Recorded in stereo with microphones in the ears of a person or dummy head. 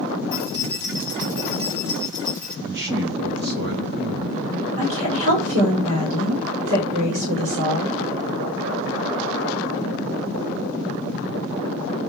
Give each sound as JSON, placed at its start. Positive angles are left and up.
{"t": 0.3, "sound": "keys jangling", "side_deg": -15, "distance_m": 9.5}
{"t": 2.6, "sound": "a man speaking", "side_deg": -50, "distance_m": 2.0}
{"t": 4.8, "sound": "a woman speaking", "side_deg": -30, "distance_m": 5.0}